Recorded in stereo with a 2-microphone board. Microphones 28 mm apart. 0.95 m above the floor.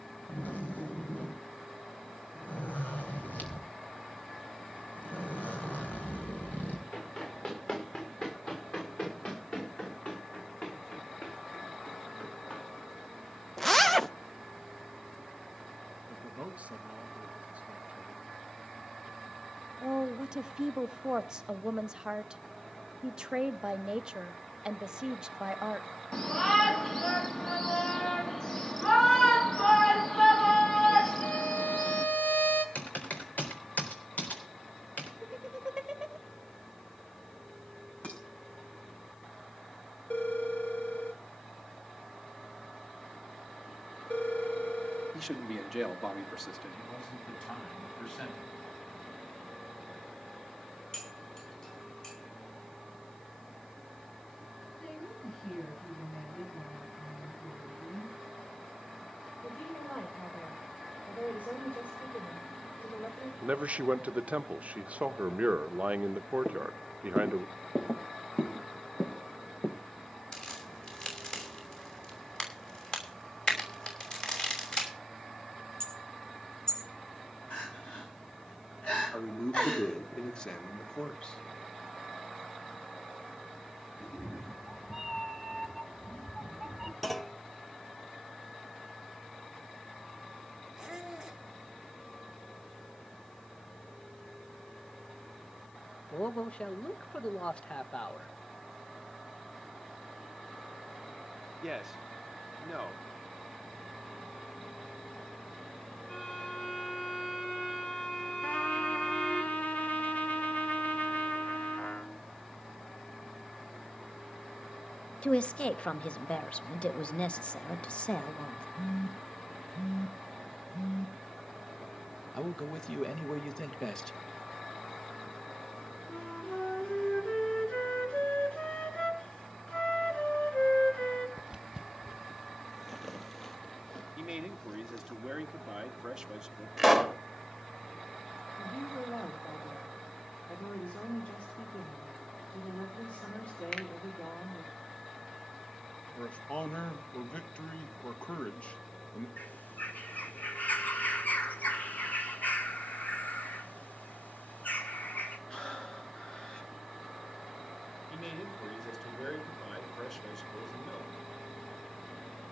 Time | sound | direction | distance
0.3 | a zipper | 75° left (ahead or behind) | 4 m
6.9 | running footsteps | 45° left (ahead or behind) | 8.5 m
13.6 | a zipper | 15° left (ahead or behind) | 0.5 m
16.1 | a man speaking | 55° right (ahead or behind) | 1.1 m
19.8 | a woman speaking | 30° right (ahead or behind) | 0.7 m
26.1 | a shout | 30° left (ahead or behind) | 1.2 m
31.2 | a violin | 70° left (ahead or behind) | 2 m
32.8 | typing on a keyboard | 70° left (ahead or behind) | 4 m
35.2 | laughter | 25° right (ahead or behind) | 3.5 m
38.0 | dishes clattering | 40° left (ahead or behind) | 4 m
40.1 | a phone ringing | 65° left (ahead or behind) | 2.5 m
45.1 | a man speaking | centre (ahead or behind) | 1.7 m
46.7 | a man speaking | 45° left (ahead or behind) | 6.5 m
50.9 | cutlery clinking | 35° left (ahead or behind) | 7 m
54.8 | a woman speaking | 25° left (ahead or behind) | 6 m
59.4 | a woman speaking | 70° left (ahead or behind) | 4 m
63.4 | a man speaking | 55° right (ahead or behind) | 0.7 m
66.5 | footsteps | 20° left (ahead or behind) | 4.5 m
70.3 | a crack | 45° left (ahead or behind) | 6 m
75.8 | hammering | 20° left (ahead or behind) | 3.5 m
77.5 | crying | 60° left (ahead or behind) | 7.5 m
79.1 | a man speaking | 25° left (ahead or behind) | 1.8 m
84.0 | a cat meowing | 15° right (ahead or behind) | 1.3 m
87.0 | a clunk | centre (ahead or behind) | 0.8 m
90.8 | a squeak | 15° right (ahead or behind) | 3.5 m
96.1 | a man speaking | 45° left (ahead or behind) | 0.7 m
101.6 | a man speaking | 5° right (ahead or behind) | 0.8 m
106.1 | a violin | 50° left (ahead or behind) | 8 m
108.4 | a trumpet | 55° left (ahead or behind) | 1.3 m
115.2 | a woman speaking | 40° left (ahead or behind) | 0.8 m
118.8 | a phone buzzing | 20° left (ahead or behind) | 0.7 m
122.3 | a man speaking | 20° left (ahead or behind) | 1.0 m
126.1 | a flute | 35° left (ahead or behind) | 2 m
131.4 | footsteps | 25° right (ahead or behind) | 1.2 m
134.2 | a man speaking | 25° right (ahead or behind) | 1.2 m
136.8 | a pop | 5° left (ahead or behind) | 1.3 m
138.6 | a woman speaking | 55° left (ahead or behind) | 2.0 m
143.7 | a finger snap | 30° left (ahead or behind) | 1.2 m
146.1 | a man speaking | 50° left (ahead or behind) | 1.0 m
149.4 | a bird | 75° left (ahead or behind) | 1.8 m
155.5 | breathing | 30° left (ahead or behind) | 1.9 m
158.1 | a man speaking | 20° left (ahead or behind) | 4.5 m